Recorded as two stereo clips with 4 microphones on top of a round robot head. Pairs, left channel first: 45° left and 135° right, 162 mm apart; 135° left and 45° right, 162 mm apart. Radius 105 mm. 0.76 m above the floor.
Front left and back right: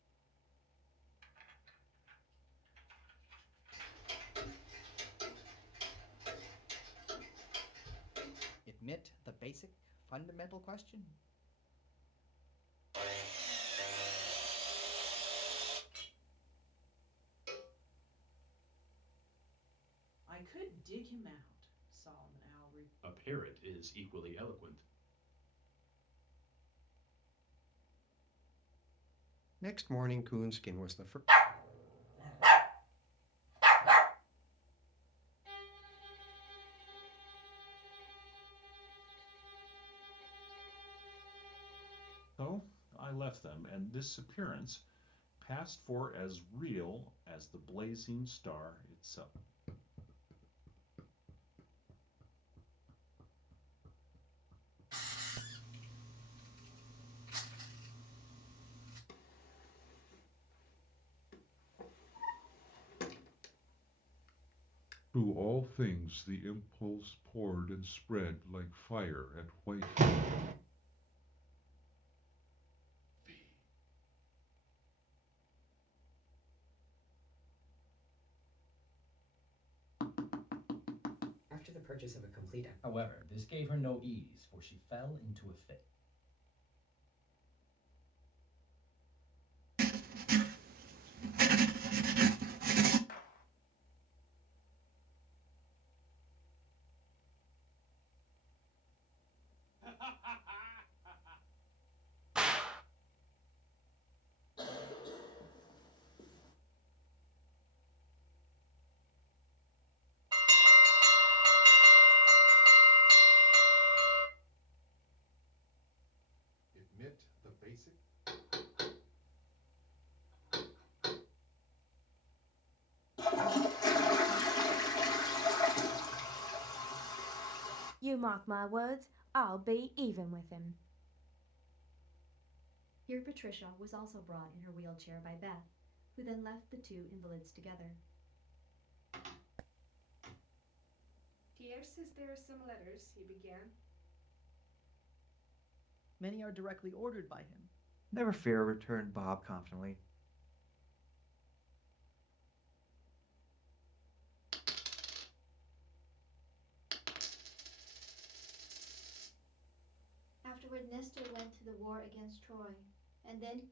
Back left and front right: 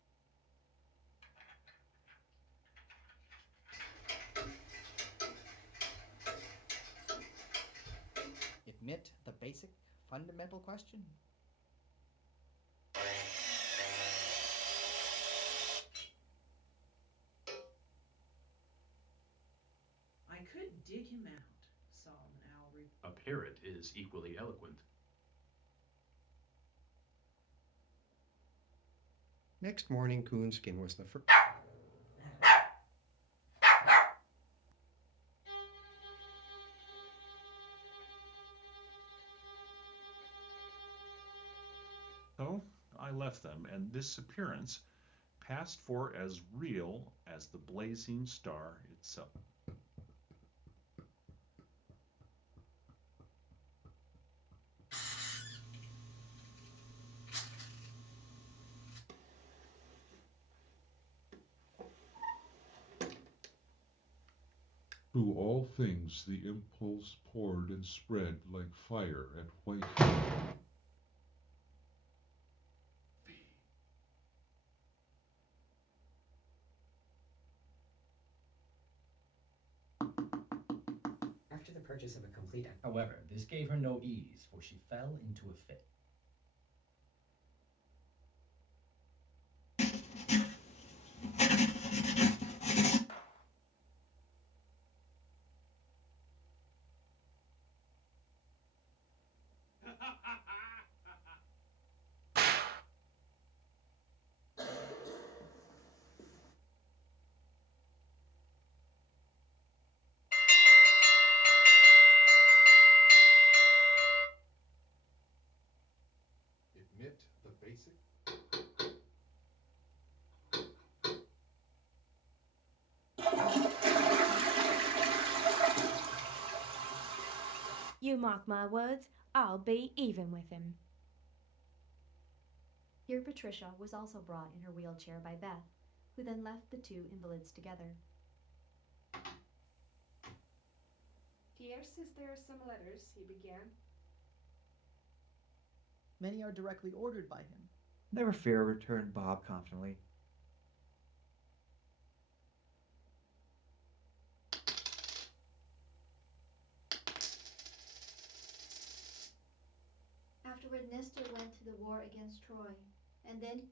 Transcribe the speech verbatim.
Admit the basic, fundamental question? I could dig him out, Solomon Owl re- A parrot is equally eloquent. Next morning, Coonskin was the first. So I left them, and this appearance passed for as real as the blazing star itself. Through all things the impulse poured and spread like fire at white heat. After the purchase of a complete... However, this gave her no ease, for she fell into a fit. Admit the basic. You mark my words, I'll be even with him. Here Patricia was also brought in her wheelchair by Beth, who then left the two invalids together. Pierre says there are some letters, he began. Many are directly ordered by him. Never fear, returned Bob confidently. Afterward, Nestor went to the war against Troy, and then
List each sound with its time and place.
1.2 s keys jangling: 170° right, 1.2 m; by 4.3 s 160° left, 2.5 m
3.7 s ticking: 165° left, 3 m
8.7 s a man speaking: 90° left, 0.6 m
12.9 s sawing: 85° right, 1.0 m
15.9 s a clink: 140° left, 1.8 m
17.5 s a cowbell: 135° right, 1.9 m
20.3 s a woman speaking: 160° left, 2.5 m
23.0 s a man speaking: 140° right, 1.4 m
29.6 s a man speaking: 45° right, 0.6 m
31.3 s a dog barking: 160° left, 1.6 m
35.5 s a violin: 140° left, 2.5 m
42.4 s a man speaking: 40° left, 0.8 m
49.4 s footsteps: 55° left, 1.0 m; by 54.8 s 175° left, 2.5 m
54.9 s a hiss: 155° left, 2.5 m
59.1 s a drawer: 5° left, 0.8 m
65.1 s a man speaking: 115° left, 0.7 m
69.8 s a door slam: 140° right, 0.7 m
73.2 s whispering: 115° right, 1.3 m
80.0 s tapping: 65° left, 0.8 m
81.5 s a man speaking: 135° left, 2.5 m
82.8 s a man speaking: 10° right, 1.7 m
89.8 s writing: 170° right, 0.5 m
93.1 s a gunshot: 80° left, 0.9 m
99.8 s laughter: 160° left, 3 m
102.3 s a gunshot: 50° right, 0.6 m
104.6 s a cough: 85° left, 1.2 m
110.3 s an alarm: 160° left, 2.5 m
116.7 s a man speaking: 175° right, 2.5 m
118.3 s knocking: 135° left, 2.5 m
123.2 s a toilet flushing: 10° right, 0.9 m
128.0 s a woman speaking: 75° right, 0.5 m
133.1 s a woman speaking: 130° right, 1.3 m
139.1 s a cupboard door: 175° left, 1.3 m
141.6 s a woman speaking: 160° right, 2 m
146.2 s a man speaking: 30° right, 0.7 m
148.1 s a man speaking: 50° right, 0.8 m
154.5 s a dropped coin: 110° right, 1.3 m
160.4 s a woman speaking: 170° left, 3 m